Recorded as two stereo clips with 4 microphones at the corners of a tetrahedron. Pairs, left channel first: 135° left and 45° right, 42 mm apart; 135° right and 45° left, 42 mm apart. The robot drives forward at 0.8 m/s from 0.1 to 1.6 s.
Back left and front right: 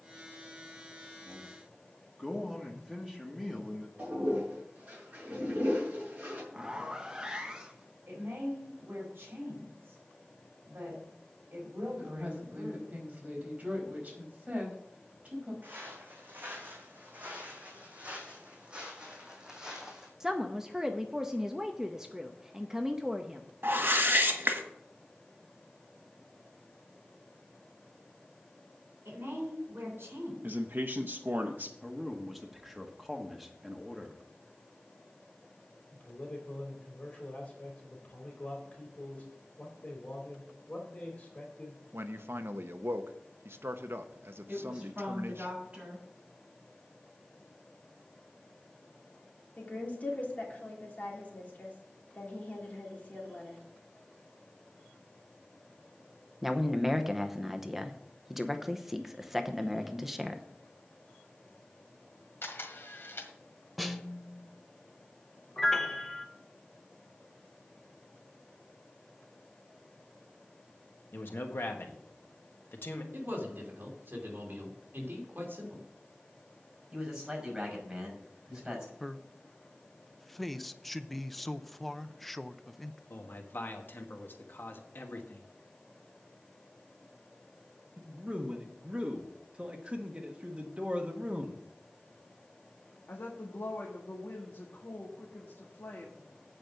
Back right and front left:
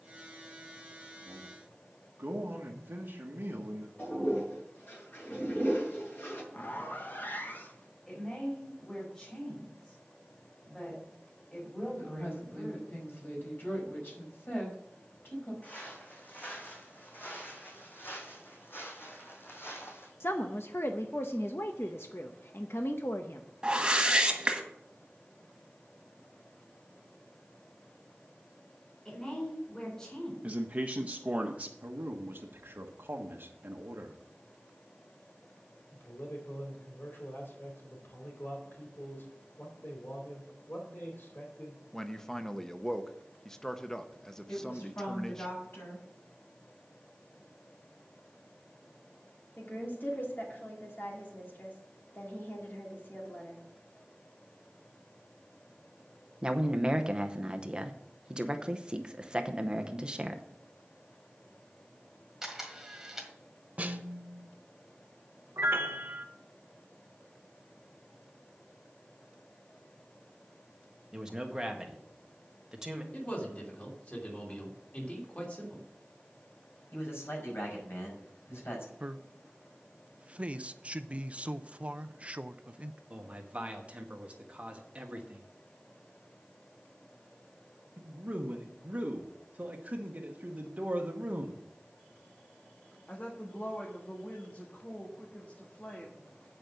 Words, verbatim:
Go on and finish your meal in the... It may wear chains, but it will break. Presently with things Lady Droitwich had said took up. Someone was hurriedly forcing his way through this group and coming toward him. It may wear chains. His impatient scorn. Her room was the picture of calmness and order. The political and commercial aspects of the polyglot peoples, what they wanted, what they expected. When he finally awoke, he started up as if it some was determination. From the doctor. The groom stood respectfully beside his mistress. Then he handed her the sealed letter. Now when an American has an idea, he directly seeks a second American to share it. There was no gravity. The two men... It wasn't difficult, said de Mobile. Indeed, quite simple. He was a slightly ragged man, whose fat... Her face should be so far short of ink. Oh, my vile temper was the cause of everything. It grew and it grew, till I couldn't get it through the door of the room. As at the blowing of the winds a coal quickens to flame,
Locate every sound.
1.2 s a man speaking: 45° left, 1.4 m; by 3.9 s 55° left, 1.3 m
4.0 s a toilet flushing: 100° right, 5.5 m
6.5 s a zipper: 110° right, 1.4 m
8.1 s a woman speaking: 65° right, 3 m
12.0 s a woman speaking: 100° right, 4.5 m
15.6 s footsteps: 85° right, 4 m; by 20.1 s 125° right, 3 m
20.2 s a woman speaking: 120° right, 0.7 m
23.6 s a whoosh: 25° right, 1.6 m
29.1 s a woman speaking: 65° right, 4 m
30.4 s a man speaking: 10° right, 0.7 m
31.8 s a man speaking: 45° left, 1.1 m
35.9 s a man speaking: 165° right, 3.5 m
41.9 s a man speaking: 60° right, 0.8 m
44.5 s a woman speaking: 105° right, 6.5 m
49.6 s a woman speaking: 170° right, 3 m
56.4 s a man speaking: 25° left, 0.8 m
62.4 s a camera shutter: 125° left, 1.6 m
63.8 s a snare drum: 45° left, 0.9 m
65.6 s a piano: 55° left, 0.7 m
71.1 s a man speaking: 120° left, 1.6 m
73.1 s a man speaking: 80° right, 3 m
76.9 s a man speaking: 120° right, 5.5 m
79.0 s a man speaking: 50° left, 0.5 m
83.1 s a man speaking: 100° left, 1.3 m
88.0 s a man speaking: 5° left, 1.0 m
93.1 s a woman speaking: 170° left, 1.3 m